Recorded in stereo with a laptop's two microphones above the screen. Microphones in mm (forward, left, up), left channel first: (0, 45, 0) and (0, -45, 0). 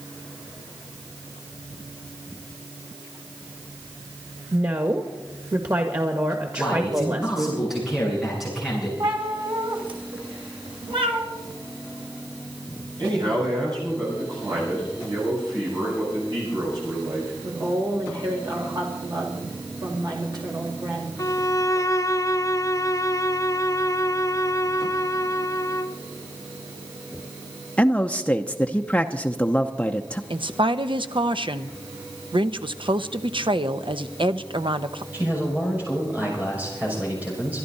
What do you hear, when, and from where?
4.5 s a woman speaking: 40° right (ahead or behind), 1.6 m
6.6 s a man speaking: 5° right (ahead or behind), 8 m
9.0 s a cat meowing: 80° right, 3 m
13.0 s a man speaking: 55° right (ahead or behind), 8.5 m
17.4 s a woman speaking: 50° right (ahead or behind), 2.5 m
21.2 s a violin: 35° left (ahead or behind), 0.6 m
27.8 s a man speaking: 15° left (ahead or behind), 0.7 m
30.3 s a woman speaking: 65° right (ahead or behind), 0.7 m
35.1 s a man speaking: 20° right (ahead or behind), 6 m